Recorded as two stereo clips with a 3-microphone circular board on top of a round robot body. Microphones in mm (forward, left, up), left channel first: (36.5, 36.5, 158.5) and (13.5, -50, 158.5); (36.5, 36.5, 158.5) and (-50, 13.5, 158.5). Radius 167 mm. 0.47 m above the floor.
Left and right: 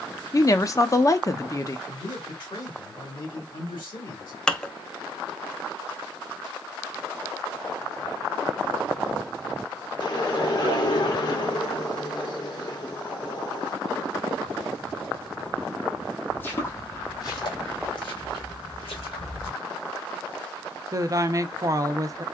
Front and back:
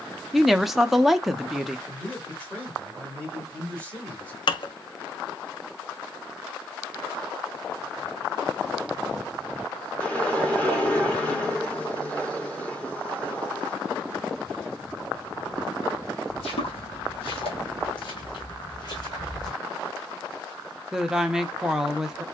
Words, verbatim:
You never saw the like of the beauty. I did, betrayed them by making Undercities. Did I may quarrel with her?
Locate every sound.
0.3 s a woman speaking: 110° left, 0.9 m
1.9 s a man speaking: 90° left, 2 m
4.5 s dishes clattering: 5° right, 0.6 m
10.0 s a whoosh: 90° left, 1.8 m
16.3 s footsteps: straight ahead, 0.9 m; by 19.5 s 60° left, 2 m
20.9 s a woman speaking: 85° right, 0.8 m